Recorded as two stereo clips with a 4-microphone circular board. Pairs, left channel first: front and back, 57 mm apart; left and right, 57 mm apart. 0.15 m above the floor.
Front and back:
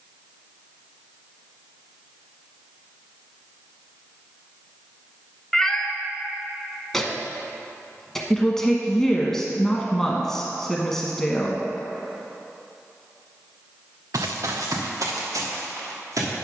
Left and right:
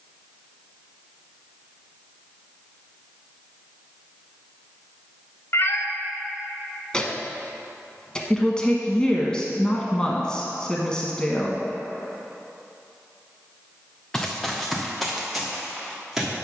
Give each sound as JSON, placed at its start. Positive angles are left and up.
{"t": 5.5, "sound": "a cat meowing", "azimuth_deg": 75, "distance_m": 0.6}
{"t": 6.9, "sound": "a microwave", "azimuth_deg": 70, "distance_m": 1.0}
{"t": 8.3, "sound": "a woman speaking", "azimuth_deg": 60, "distance_m": 1.0}
{"t": 14.1, "sound": "running footsteps", "azimuth_deg": 170, "distance_m": 1.0}